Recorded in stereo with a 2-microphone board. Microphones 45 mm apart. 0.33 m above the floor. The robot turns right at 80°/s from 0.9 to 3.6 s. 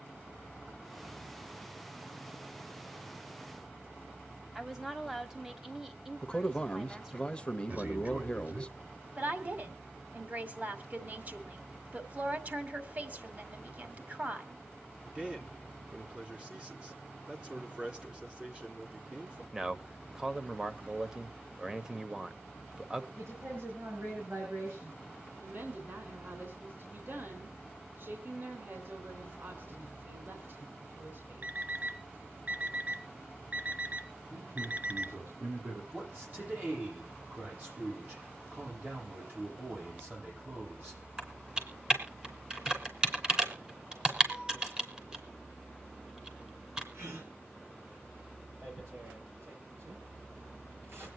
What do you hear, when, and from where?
4.5 s a woman speaking: 10° right (ahead or behind), 2.0 m
6.2 s a man speaking: 20° left (ahead or behind), 1.0 m
7.7 s a man speaking: 45° right (ahead or behind), 3 m
9.2 s a woman speaking: 40° right (ahead or behind), 2 m
15.0 s a man speaking: 30° right (ahead or behind), 3.5 m
19.5 s a man speaking: 15° right (ahead or behind), 1.1 m
23.2 s a woman speaking: 60° right (ahead or behind), 5.5 m
25.3 s a woman speaking: 50° right (ahead or behind), 3.5 m
31.4 s an alarm clock: 40° right (ahead or behind), 3 m
34.3 s a man speaking: 65° right (ahead or behind), 4 m
35.9 s a man speaking: 45° right (ahead or behind), 10 m
41.2 s typing on a keyboard: 20° right (ahead or behind), 3.5 m
46.9 s a gasp: 75° right (ahead or behind), 6 m
48.6 s tearing paper: 60° right (ahead or behind), 5.5 m